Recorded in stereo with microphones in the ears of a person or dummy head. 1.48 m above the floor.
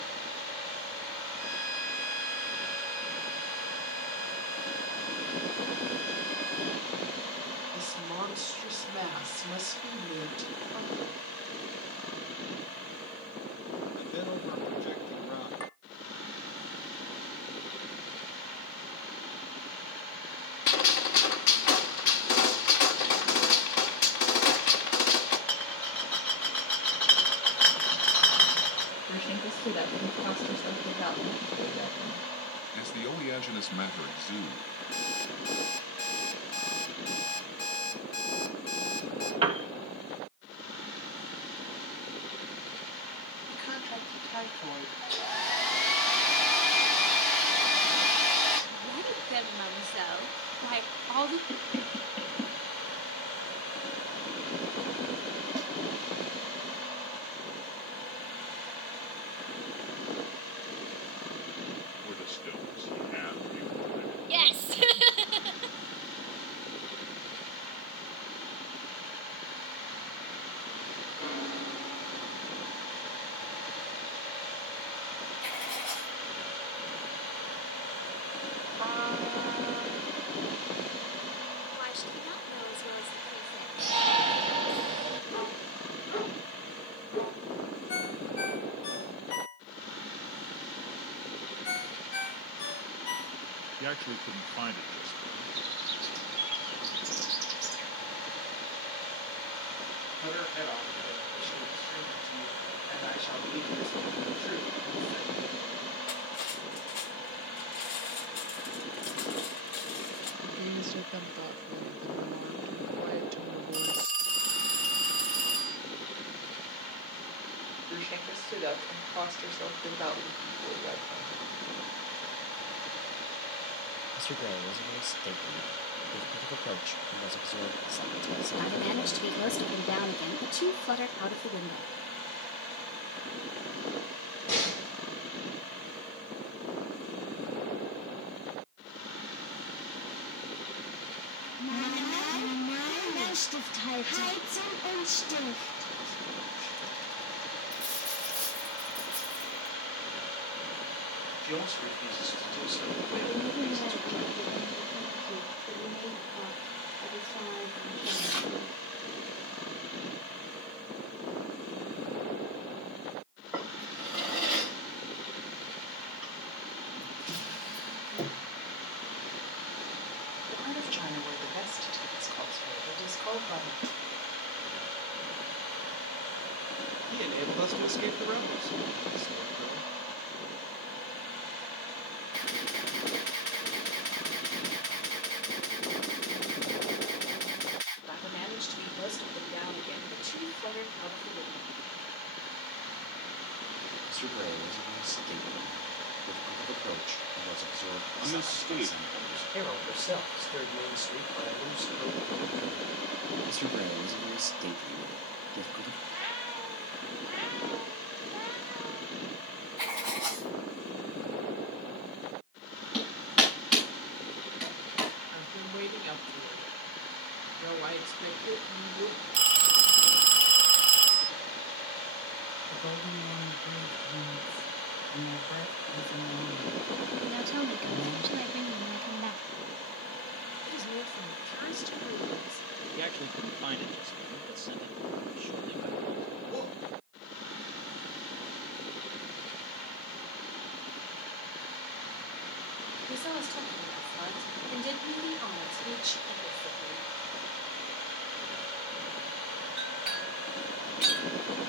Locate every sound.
1.4 s a violin: 45° right (ahead or behind), 3 m
7.7 s a woman speaking: 25° right (ahead or behind), 4.5 m
14.0 s a man speaking: 75° left (ahead or behind), 1.2 m
15.6 s a clink: 60° left (ahead or behind), 1.2 m
20.7 s a gunshot: 60° left (ahead or behind), 2 m
25.5 s a rattle: 10° left (ahead or behind), 0.9 m
29.1 s a woman speaking: 30° left (ahead or behind), 2.5 m
32.7 s a man speaking: 55° left (ahead or behind), 1.2 m
34.9 s an alarm clock: 30° left (ahead or behind), 2 m
39.4 s a piano: 25° right (ahead or behind), 1.1 m
43.5 s a woman speaking: 20° left (ahead or behind), 7 m
45.0 s a hair dryer: 5° left (ahead or behind), 4 m
48.7 s a woman speaking: 65° right (ahead or behind), 0.9 m
51.5 s knocking: 25° left (ahead or behind), 7.5 m
55.5 s a snare drum: 25° right (ahead or behind), 0.6 m
62.0 s a man speaking: 15° left (ahead or behind), 2.5 m
64.3 s laughter: 35° right (ahead or behind), 0.7 m
71.2 s a piano: 30° left (ahead or behind), 5 m
75.4 s writing: 30° left (ahead or behind), 4.5 m
78.8 s a trumpet: 15° right (ahead or behind), 3.5 m
81.8 s a woman speaking: 60° left (ahead or behind), 1.0 m
83.8 s a shout: 30° right (ahead or behind), 1.2 m
85.3 s a dog barking: 30° left (ahead or behind), 6 m
87.9 s a ringtone: 40° left (ahead or behind), 4 m
93.8 s a man speaking: 50° right (ahead or behind), 0.5 m
95.5 s a bird: 55° right (ahead or behind), 2.5 m
100.2 s a man speaking: 20° left (ahead or behind), 9 m
106.1 s cutlery clinking: 60° left (ahead or behind), 1.1 m
110.4 s a woman speaking: 65° right (ahead or behind), 0.5 m
113.7 s a phone ringing: 35° right (ahead or behind), 2.5 m
117.9 s a woman speaking: 10° right (ahead or behind), 5 m
124.2 s a man speaking: 45° left (ahead or behind), 0.8 m
128.6 s a woman speaking: 75° left (ahead or behind), 1.2 m
134.5 s a door slam: 10° left (ahead or behind), 7 m
141.4 s a cupboard door: 55° left (ahead or behind), 1.1 m
147.7 s a dropped coin: 10° right (ahead or behind), 5 m
151.4 s a man speaking: centre (ahead or behind), 9 m
153.3 s a woman speaking: 15° left (ahead or behind), 5.5 m
158.0 s tearing paper: 5° right (ahead or behind), 5 m
163.5 s a drawer: 5° right (ahead or behind), 4 m
170.5 s a woman speaking: centre (ahead or behind), 4 m
173.8 s a snare drum: 60° right (ahead or behind), 1.1 m
177.1 s a man speaking: 85° right, 2 m
182.3 s a camera shutter: 10° right (ahead or behind), 5 m
188.1 s a woman speaking: 25° left (ahead or behind), 5 m
194.1 s a man speaking: 30° right (ahead or behind), 3.5 m
198.2 s a man speaking: 45° right (ahead or behind), 2.5 m
199.5 s a man speaking: 10° left (ahead or behind), 5.5 m
203.5 s a man speaking: 55° right (ahead or behind), 1.5 m
206.1 s a cat meowing: 5° right (ahead or behind), 7.5 m
209.8 s writing: 10° right (ahead or behind), 4.5 m
212.9 s hammering: 5° left (ahead or behind), 6.5 m
215.3 s a woman speaking: 60° right (ahead or behind), 2.5 m
219.3 s a phone ringing: 40° right (ahead or behind), 0.8 m
222.7 s a woman speaking: 80° left, 2 m
227.2 s a woman speaking: 65° right (ahead or behind), 0.9 m
230.7 s a woman speaking: 85° left, 1.5 m
233.0 s a man speaking: 45° right (ahead or behind), 0.7 m
236.5 s a shout: 5° left (ahead or behind), 5 m
243.1 s a woman speaking: 10° right (ahead or behind), 4.5 m
249.8 s a clink: 5° right (ahead or behind), 4.5 m